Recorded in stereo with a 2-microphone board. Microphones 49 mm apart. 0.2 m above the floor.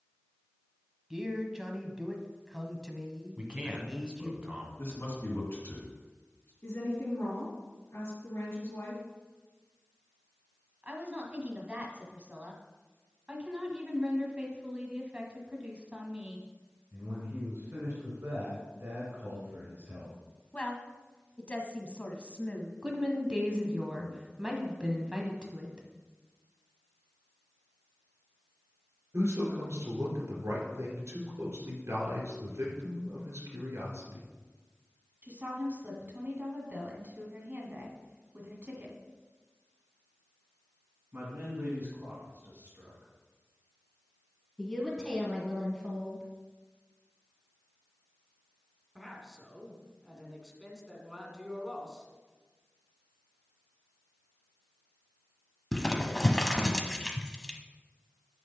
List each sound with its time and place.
1.1 s a man speaking: 10° right (ahead or behind), 1.0 m
3.4 s a man speaking: 20° right (ahead or behind), 1.6 m
4.8 s a man speaking: 55° left (ahead or behind), 3 m
6.6 s a woman speaking: 60° left (ahead or behind), 3 m
10.8 s a woman speaking: 30° right (ahead or behind), 1.3 m
13.3 s a woman speaking: 25° right (ahead or behind), 1.3 m
16.9 s a man speaking: 50° right (ahead or behind), 2.5 m
20.5 s a woman speaking: 25° left (ahead or behind), 1.0 m
22.8 s a woman speaking: 20° right (ahead or behind), 1.3 m
29.1 s a man speaking: 70° right (ahead or behind), 3 m
35.2 s a woman speaking: 40° right (ahead or behind), 1.8 m
41.1 s a man speaking: 50° right (ahead or behind), 2.5 m
44.6 s a woman speaking: centre (ahead or behind), 1.3 m
49.0 s a man speaking: centre (ahead or behind), 1.9 m
55.7 s crumpling: 10° left (ahead or behind), 0.9 m